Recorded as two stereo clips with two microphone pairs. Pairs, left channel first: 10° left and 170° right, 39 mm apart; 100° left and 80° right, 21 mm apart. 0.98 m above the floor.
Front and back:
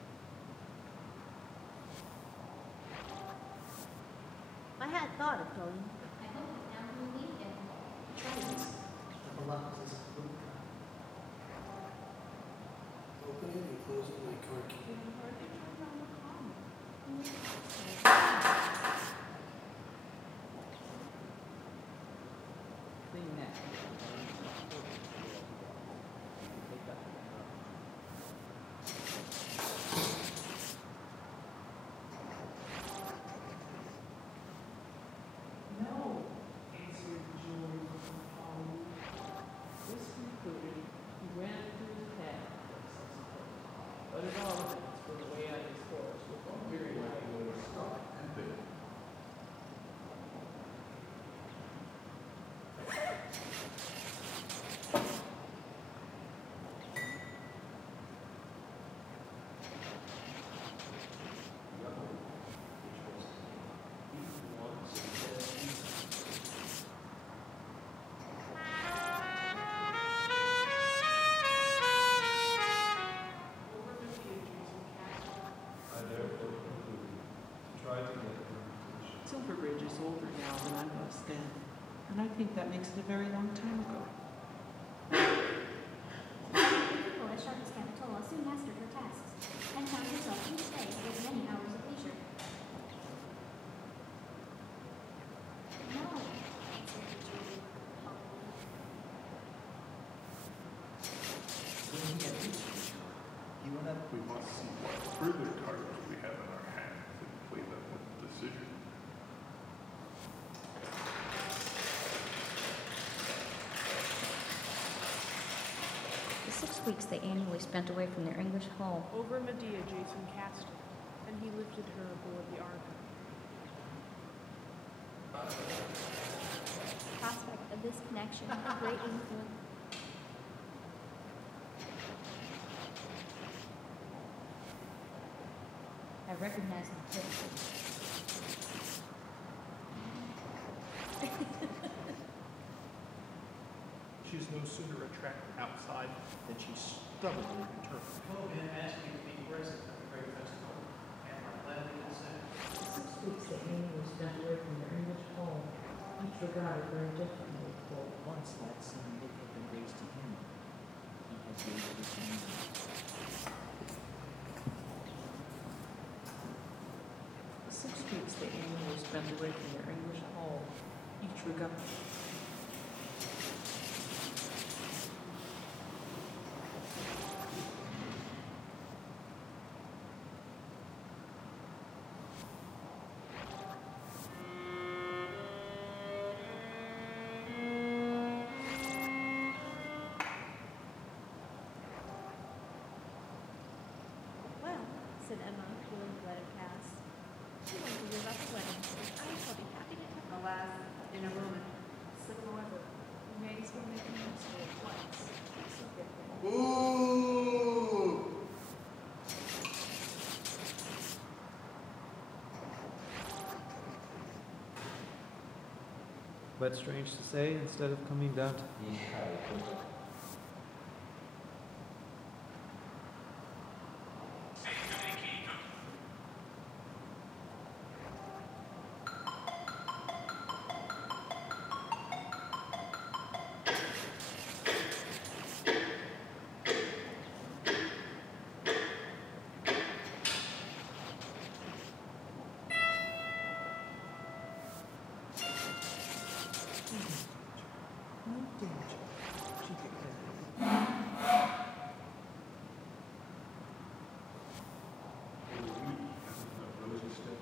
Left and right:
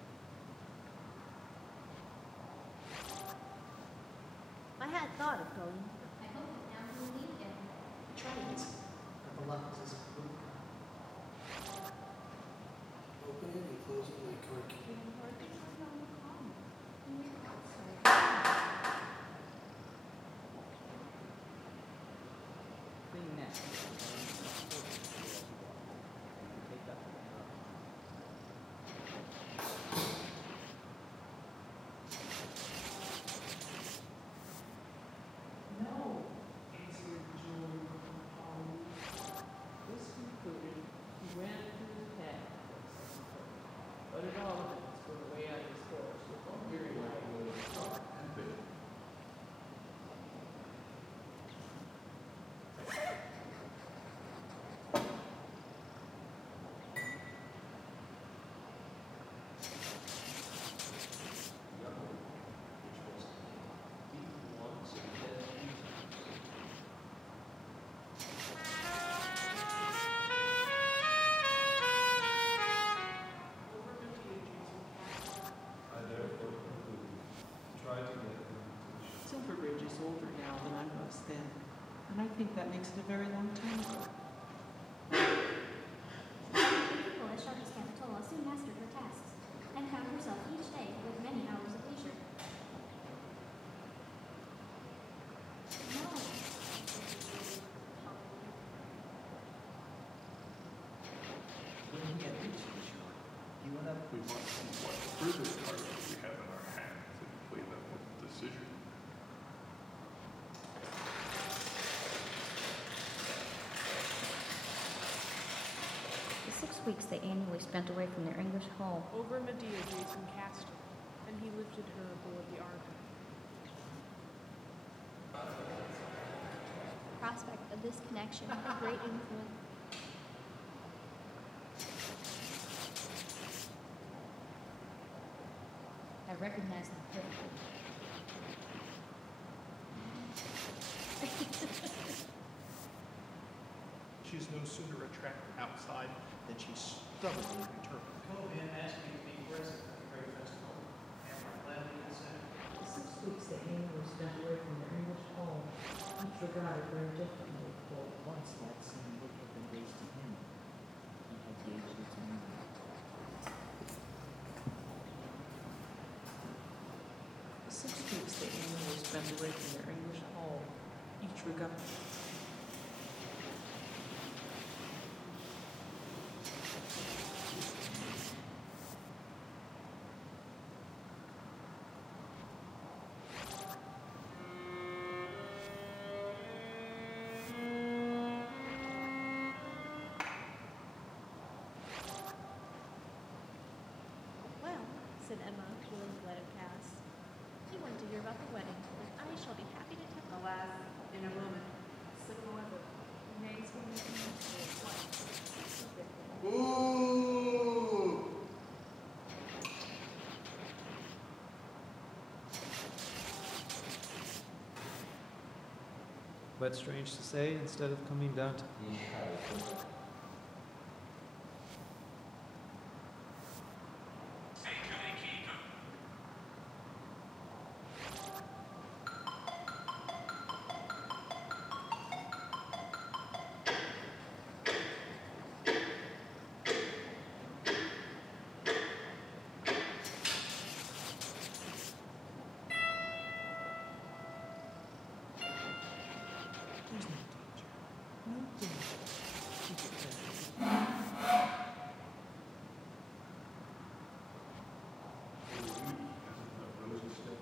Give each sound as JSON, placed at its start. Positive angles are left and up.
{"t": 4.8, "sound": "a woman speaking", "azimuth_deg": -5, "distance_m": 0.5}
{"t": 6.2, "sound": "a woman speaking", "azimuth_deg": 60, "distance_m": 5.5}
{"t": 8.1, "sound": "a man speaking", "azimuth_deg": 150, "distance_m": 4.0}
{"t": 13.2, "sound": "keys jangling", "azimuth_deg": 60, "distance_m": 1.6}
{"t": 14.9, "sound": "a woman speaking", "azimuth_deg": 85, "distance_m": 0.9}
{"t": 18.1, "sound": "a clap", "azimuth_deg": 155, "distance_m": 1.2}
{"t": 22.9, "sound": "a man speaking", "azimuth_deg": 10, "distance_m": 0.7}
{"t": 29.6, "sound": "writing", "azimuth_deg": 90, "distance_m": 4.5}
{"t": 35.6, "sound": "a woman speaking", "azimuth_deg": 160, "distance_m": 4.5}
{"t": 39.9, "sound": "a woman speaking", "azimuth_deg": 55, "distance_m": 1.2}
{"t": 46.4, "sound": "a man speaking", "azimuth_deg": 75, "distance_m": 6.0}
{"t": 52.7, "sound": "a zipper", "azimuth_deg": 20, "distance_m": 1.3}
{"t": 54.9, "sound": "a door slam", "azimuth_deg": 50, "distance_m": 1.1}
{"t": 57.0, "sound": "cutlery clinking", "azimuth_deg": 85, "distance_m": 2.5}
{"t": 61.6, "sound": "a man speaking", "azimuth_deg": 155, "distance_m": 2.5}
{"t": 68.5, "sound": "a trumpet", "azimuth_deg": 95, "distance_m": 0.6}
{"t": 73.7, "sound": "a woman speaking", "azimuth_deg": 65, "distance_m": 3.0}
{"t": 75.9, "sound": "a man speaking", "azimuth_deg": 140, "distance_m": 5.0}
{"t": 79.3, "sound": "a woman speaking", "azimuth_deg": 135, "distance_m": 1.2}
{"t": 85.1, "sound": "a dog barking", "azimuth_deg": 140, "distance_m": 2.5}
{"t": 86.9, "sound": "a woman speaking", "azimuth_deg": -130, "distance_m": 1.3}
{"t": 92.4, "sound": "a gunshot", "azimuth_deg": -65, "distance_m": 1.5}
{"t": 95.8, "sound": "a woman speaking", "azimuth_deg": -25, "distance_m": 2.0}
{"t": 101.9, "sound": "a man speaking", "azimuth_deg": -70, "distance_m": 1.6}
{"t": 104.1, "sound": "a man speaking", "azimuth_deg": -175, "distance_m": 1.7}
{"t": 110.5, "sound": "crumpling", "azimuth_deg": 55, "distance_m": 3.5}
{"t": 116.5, "sound": "a woman speaking", "azimuth_deg": -60, "distance_m": 0.7}
{"t": 119.1, "sound": "a woman speaking", "azimuth_deg": -130, "distance_m": 0.5}
{"t": 125.3, "sound": "a dropped coin", "azimuth_deg": 160, "distance_m": 1.1}
{"t": 127.1, "sound": "a woman speaking", "azimuth_deg": -25, "distance_m": 0.6}
{"t": 128.5, "sound": "laughter", "azimuth_deg": -65, "distance_m": 1.7}
{"t": 129.9, "sound": "a snare drum", "azimuth_deg": 70, "distance_m": 3.0}
{"t": 136.3, "sound": "a woman speaking", "azimuth_deg": 180, "distance_m": 0.7}
{"t": 139.8, "sound": "a drawer", "azimuth_deg": 70, "distance_m": 5.0}
{"t": 141.2, "sound": "a giggle", "azimuth_deg": -155, "distance_m": 0.8}
{"t": 144.2, "sound": "a man speaking", "azimuth_deg": 175, "distance_m": 1.0}
{"t": 148.1, "sound": "a man speaking", "azimuth_deg": 130, "distance_m": 5.5}
{"t": 152.8, "sound": "a woman speaking", "azimuth_deg": -40, "distance_m": 3.5}
{"t": 158.2, "sound": "a man speaking", "azimuth_deg": -65, "distance_m": 0.7}
{"t": 163.2, "sound": "footsteps", "azimuth_deg": -105, "distance_m": 1.5}
{"t": 167.7, "sound": "a woman speaking", "azimuth_deg": 0, "distance_m": 1.2}
{"t": 171.8, "sound": "footsteps", "azimuth_deg": 20, "distance_m": 2.5}
{"t": 177.7, "sound": "a drawer", "azimuth_deg": 140, "distance_m": 3.5}
{"t": 184.3, "sound": "a violin", "azimuth_deg": 110, "distance_m": 2.0}
{"t": 190.2, "sound": "a clap", "azimuth_deg": -30, "distance_m": 1.9}
{"t": 194.6, "sound": "a woman speaking", "azimuth_deg": -20, "distance_m": 0.8}
{"t": 200.3, "sound": "a woman speaking", "azimuth_deg": 135, "distance_m": 2.5}
{"t": 202.4, "sound": "a woman speaking", "azimuth_deg": 125, "distance_m": 1.6}
{"t": 206.4, "sound": "a shout", "azimuth_deg": 85, "distance_m": 2.0}
{"t": 209.6, "sound": "dripping", "azimuth_deg": 130, "distance_m": 1.8}
{"t": 214.8, "sound": "a gunshot", "azimuth_deg": 25, "distance_m": 1.9}
{"t": 216.6, "sound": "a man speaking", "azimuth_deg": 180, "distance_m": 0.5}
{"t": 218.7, "sound": "a man speaking", "azimuth_deg": 115, "distance_m": 2.5}
{"t": 224.6, "sound": "whispering", "azimuth_deg": -25, "distance_m": 1.8}
{"t": 229.1, "sound": "a ringtone", "azimuth_deg": 55, "distance_m": 1.6}
{"t": 233.7, "sound": "ticking", "azimuth_deg": 150, "distance_m": 2.0}
{"t": 240.2, "sound": "a snare drum", "azimuth_deg": -20, "distance_m": 4.5}
{"t": 242.7, "sound": "a piano", "azimuth_deg": 50, "distance_m": 5.5}
{"t": 245.4, "sound": "a piano", "azimuth_deg": -40, "distance_m": 1.9}
{"t": 246.9, "sound": "a woman speaking", "azimuth_deg": -5, "distance_m": 0.7}
{"t": 250.6, "sound": "sawing", "azimuth_deg": 10, "distance_m": 3.5}
{"t": 255.5, "sound": "a man speaking", "azimuth_deg": -40, "distance_m": 3.0}